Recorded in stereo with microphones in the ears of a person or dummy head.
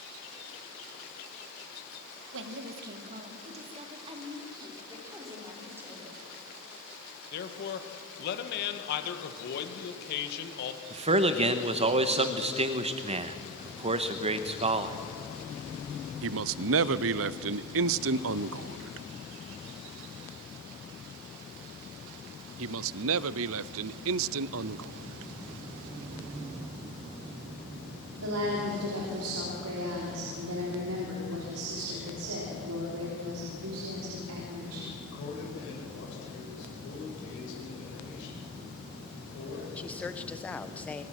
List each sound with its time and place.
2.3 s a woman speaking: 70° right (ahead or behind), 1.8 m; by 6.2 s 15° right (ahead or behind), 6 m
7.3 s a man speaking: 60° left (ahead or behind), 2.0 m
10.9 s a man speaking: 30° right (ahead or behind), 1.2 m
16.2 s a man speaking: 70° right (ahead or behind), 0.7 m
22.6 s a man speaking: 75° right (ahead or behind), 0.5 m
28.2 s a woman speaking: 85° right, 3.5 m
35.0 s a man speaking: 70° left (ahead or behind), 7 m
39.8 s a woman speaking: 5° left (ahead or behind), 1.1 m